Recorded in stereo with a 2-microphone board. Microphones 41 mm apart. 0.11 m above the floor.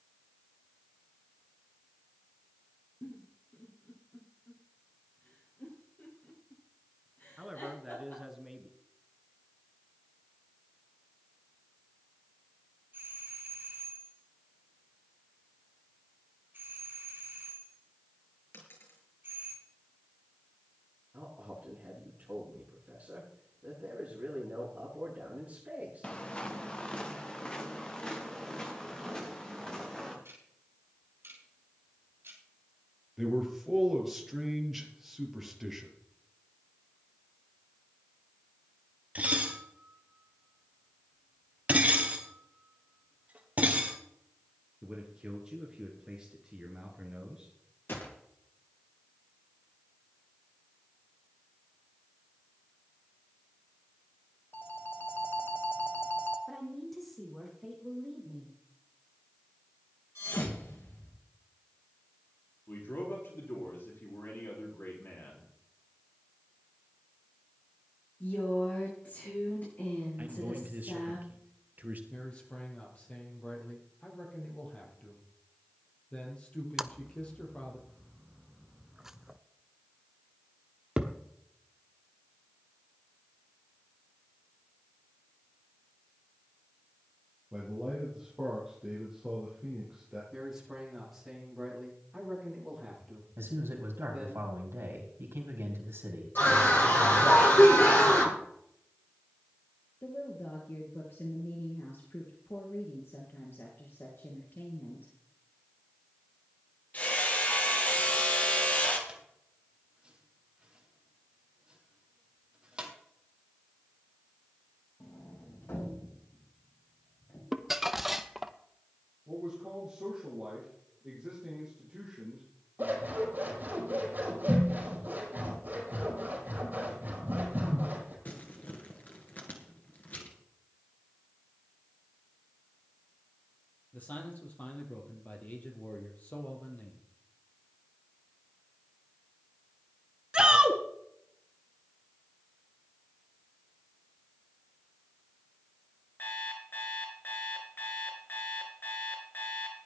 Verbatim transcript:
However, that is as maybe. How often have you told me, Professor, that there is really no up or down in space? They were full of strange superstition. It would have killed you if you had placed it to your mouth or nose? But I need to see where fate will lead me. So he drove up to the door as if he were any other great man. You're tuned in I'm to going the to the Serpent sound. King. Mary sprang up, saying brightly, I reckon it will have to. Then, stooping, she kissed her father. By the light of the sparks, David saw the phoenix step. Mary sprang up, saying brightly, I reckon it will have to. As soon as it was dark then, the following day, he came again to the city. The little dog-eared books in the meeting house proved poor reading sometimes after such entertainment. What was called social life, existing institutions, The silence was finally broken by the aged warrior so often named. No!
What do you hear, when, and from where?
3.0 s a giggle: 50° left (ahead or behind), 3.5 m
7.4 s a man speaking: 10° right (ahead or behind), 1.4 m
12.9 s a doorbell: 50° right (ahead or behind), 4 m
18.5 s a dropped coin: 65° left (ahead or behind), 6 m
21.1 s a man speaking: 30° right (ahead or behind), 5.5 m
26.0 s footsteps: 25° left (ahead or behind), 1.7 m; by 30.1 s 15° left (ahead or behind), 4.5 m
30.2 s ticking: 70° right (ahead or behind), 2.5 m
33.2 s a man speaking: 5° right (ahead or behind), 3 m
39.1 s dishes clattering: 35° right (ahead or behind), 1.9 m
44.8 s a man speaking: 20° right (ahead or behind), 1.9 m
47.9 s a gunshot: 60° left (ahead or behind), 2.5 m
54.5 s a phone ringing: 50° left (ahead or behind), 1.1 m
56.5 s a woman speaking: 5° left (ahead or behind), 4 m
60.1 s a thud: 85° left, 4 m
62.7 s a man speaking: 70° left (ahead or behind), 4.5 m
68.2 s a woman speaking: 45° left (ahead or behind), 7 m
70.2 s a man speaking: 45° right (ahead or behind), 2 m
72.1 s a man speaking: 30° left (ahead or behind), 4 m
76.8 s a splash: 10° right (ahead or behind), 0.5 m
81.0 s a thud: 20° right (ahead or behind), 1.1 m
87.5 s a man speaking: 10° right (ahead or behind), 3.5 m
90.3 s a man speaking: 5° right (ahead or behind), 7 m
93.4 s a man speaking: 75° right (ahead or behind), 4 m
96.3 s a scream: 50° left (ahead or behind), 3.5 m
100.0 s a woman speaking: 60° left (ahead or behind), 2.5 m
106.9 s hammering: 35° left (ahead or behind), 2 m
109.1 s a squeak: 25° right (ahead or behind), 1.9 m
115.0 s a sliding door: 75° left (ahead or behind), 4 m
117.5 s crumpling: 5° right (ahead or behind), 0.6 m
119.3 s a man speaking: 20° right (ahead or behind), 5 m
122.8 s scissors: 45° right (ahead or behind), 5.5 m
128.2 s crumpling: 40° left (ahead or behind), 2.0 m
133.9 s a man speaking: 40° left (ahead or behind), 2.5 m
140.3 s a shout: 20° right (ahead or behind), 1.2 m
146.2 s an alarm clock: 55° left (ahead or behind), 3.5 m